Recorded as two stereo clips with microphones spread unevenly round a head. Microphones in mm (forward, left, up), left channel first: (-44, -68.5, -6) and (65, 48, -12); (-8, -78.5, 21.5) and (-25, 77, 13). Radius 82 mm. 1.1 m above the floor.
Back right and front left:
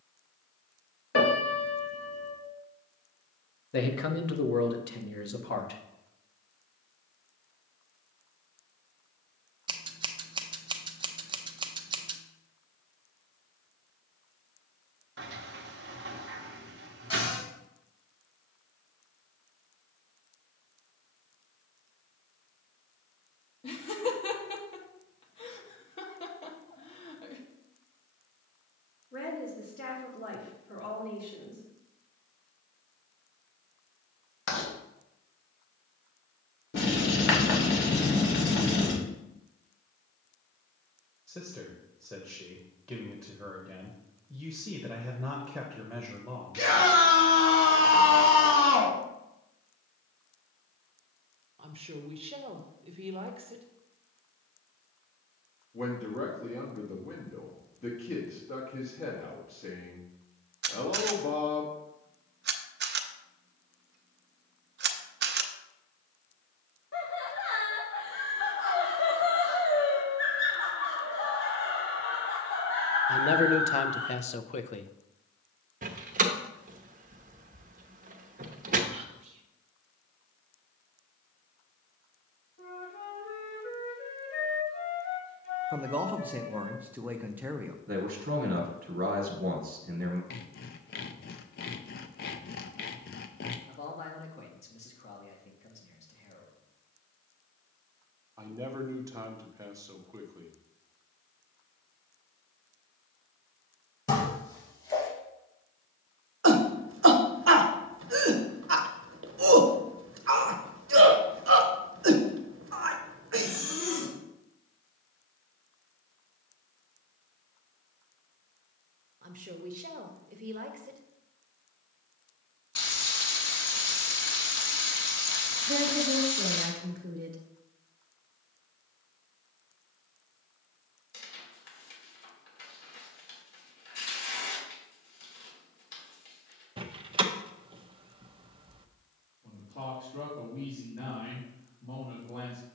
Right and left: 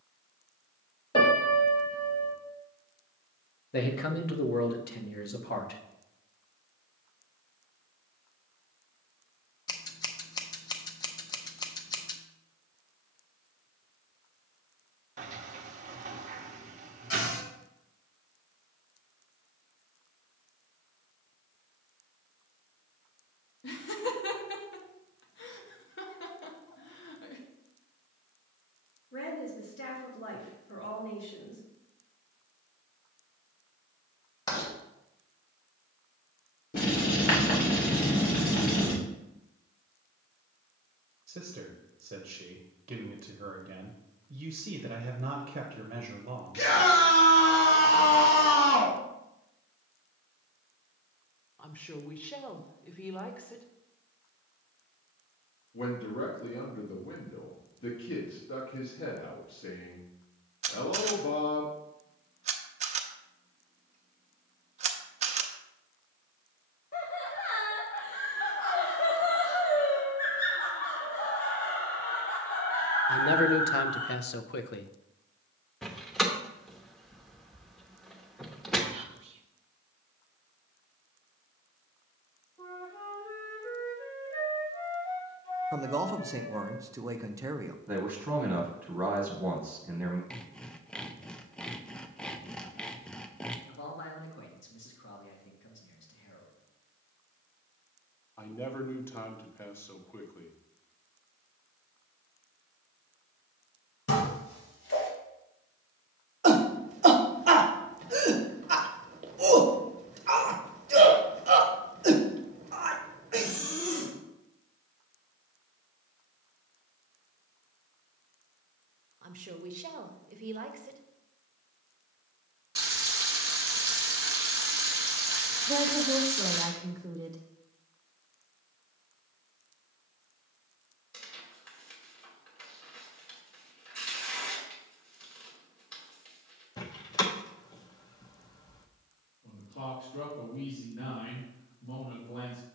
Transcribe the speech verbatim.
They had come into the world ten years apart. Ren is the staff of life for all nations. Sister, said she, giving it to her again, you see that I have not kept your measure long. I'm sure we shall, if he likes it. When directly under the window, the kid stuck his head out, saying, "Hello, Bob." I never knew time to pass so quickly. From the Gulf of Saint Lawrence to Lake Ontario, they were strong enough to rise once in their... Of all my own acquaintance, Missus Crawley, I think, comes nearest to heroine. I never knew time to pass so quickly. I'm sure we shall, if he likes it. There's the first layout concluded. When the talk struck a wheezy nine, Mona glanced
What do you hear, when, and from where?
1.1 s a piano: 145° right, 3 m
3.7 s a man speaking: 110° right, 1.1 m
9.7 s scissors: 15° right, 0.5 m
15.2 s a sliding door: 60° left, 0.7 m
17.1 s a cupboard door: 80° right, 4 m
23.6 s laughter: 80° right, 1.4 m
29.1 s a woman speaking: 90° right, 2.5 m
34.5 s writing: 150° right, 3 m
36.7 s writing: 120° right, 2.5 m
41.3 s a man speaking: 140° left, 0.9 m
46.5 s a scream: 100° right, 2.5 m
51.6 s a woman speaking: straight ahead, 0.9 m
55.7 s a man speaking: 85° right, 1.4 m
60.6 s a camera shutter: 45° left, 0.6 m
66.9 s laughter: 115° right, 1.0 m
73.1 s a man speaking: 85° right, 0.5 m
75.8 s a door slam: 5° left, 0.8 m
78.9 s whispering: 75° left, 0.5 m
82.6 s a flute: 145° right, 3 m
85.7 s a man speaking: 105° left, 0.6 m
87.9 s a man speaking: 25° left, 1.2 m
90.3 s sawing: 170° right, 0.6 m
93.7 s a man speaking: 85° right, 1.8 m
98.4 s a man speaking: 10° right, 0.8 m
104.1 s dishes clattering: 70° right, 4 m
106.4 s a shout: 50° left, 1.0 m
113.3 s a zipper: 150° right, 3 m
119.2 s a woman speaking: 75° left, 0.8 m
122.8 s frying: 165° left, 2 m
125.7 s a woman speaking: 35° left, 1.0 m
131.1 s tearing paper: 165° right, 2.5 m
136.8 s a door slam: 15° right, 0.6 m
139.4 s a man speaking: 95° right, 2.5 m